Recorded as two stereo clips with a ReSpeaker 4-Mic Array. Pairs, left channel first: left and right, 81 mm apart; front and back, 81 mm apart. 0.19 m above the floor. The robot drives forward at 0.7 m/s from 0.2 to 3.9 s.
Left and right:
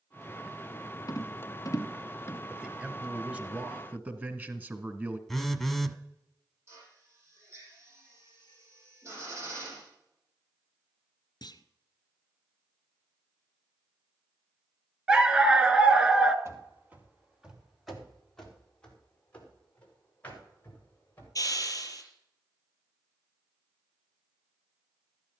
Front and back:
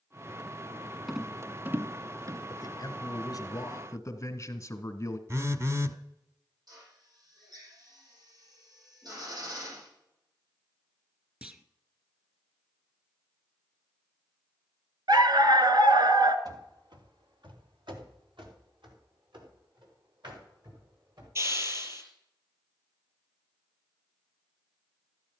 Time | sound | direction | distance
1.1 | a rattle | 95° left | 0.9 m
2.5 | a man speaking | 15° right | 2.5 m
5.3 | a phone buzzing | 175° left | 0.9 m
6.7 | a drill | 145° right | 7.5 m
11.4 | a clunk | 110° left | 1.1 m
15.1 | a dog barking | 170° right | 1.3 m
16.4 | running footsteps | 145° right | 2.5 m
21.4 | a hiss | 135° left | 4.5 m